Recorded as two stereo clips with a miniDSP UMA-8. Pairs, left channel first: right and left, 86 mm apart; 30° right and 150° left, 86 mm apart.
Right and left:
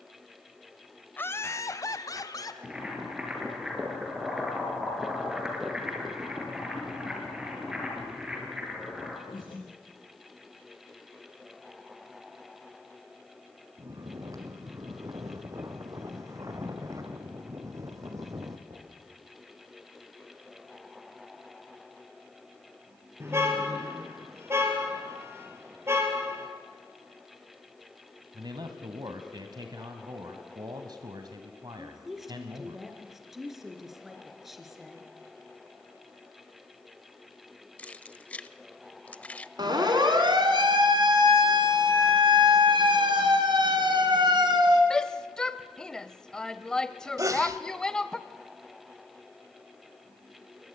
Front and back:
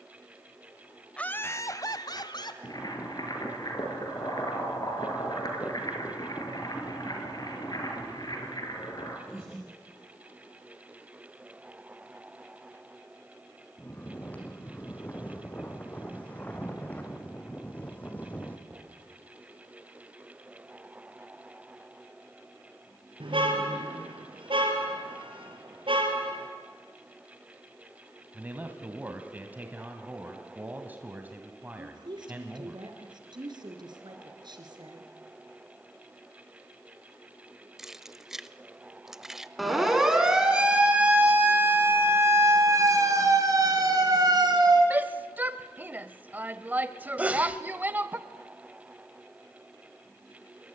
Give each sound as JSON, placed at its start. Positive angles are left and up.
{"t": 1.2, "sound": "laughter", "azimuth_deg": -85, "distance_m": 0.9}
{"t": 2.6, "sound": "boiling", "azimuth_deg": 10, "distance_m": 4.5}
{"t": 9.3, "sound": "breathing", "azimuth_deg": -120, "distance_m": 8.0}
{"t": 13.8, "sound": "snoring", "azimuth_deg": 40, "distance_m": 2.5}
{"t": 18.7, "sound": "knocking", "azimuth_deg": 75, "distance_m": 9.0}
{"t": 23.2, "sound": "a car horn", "azimuth_deg": 150, "distance_m": 3.0}
{"t": 28.3, "sound": "a man speaking", "azimuth_deg": 85, "distance_m": 2.0}
{"t": 31.8, "sound": "a woman speaking", "azimuth_deg": 180, "distance_m": 3.5}
{"t": 37.8, "sound": "keys jangling", "azimuth_deg": -130, "distance_m": 0.6}
{"t": 39.6, "sound": "a siren", "azimuth_deg": 60, "distance_m": 3.5}
{"t": 44.9, "sound": "a shout", "azimuth_deg": -160, "distance_m": 1.0}
{"t": 47.2, "sound": "a sneeze", "azimuth_deg": 90, "distance_m": 1.3}